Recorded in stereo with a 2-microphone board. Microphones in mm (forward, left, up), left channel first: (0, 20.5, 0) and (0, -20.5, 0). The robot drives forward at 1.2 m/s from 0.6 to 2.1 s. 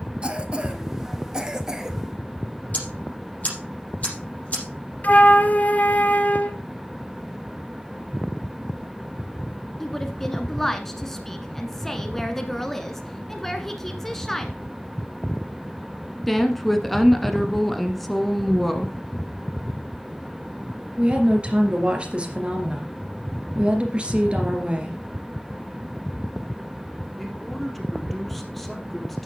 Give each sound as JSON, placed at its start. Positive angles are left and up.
{"t": 0.2, "sound": "a cough", "side_deg": -25, "distance_m": 1.1}
{"t": 2.7, "sound": "ticking", "side_deg": 40, "distance_m": 4.5}
{"t": 5.0, "sound": "a flute", "side_deg": 40, "distance_m": 0.6}
{"t": 9.8, "sound": "a woman speaking", "side_deg": 10, "distance_m": 1.1}
{"t": 16.3, "sound": "a woman speaking", "side_deg": 5, "distance_m": 1.4}
{"t": 21.0, "sound": "a woman speaking", "side_deg": -30, "distance_m": 2.5}
{"t": 27.2, "sound": "a man speaking", "side_deg": 5, "distance_m": 3.0}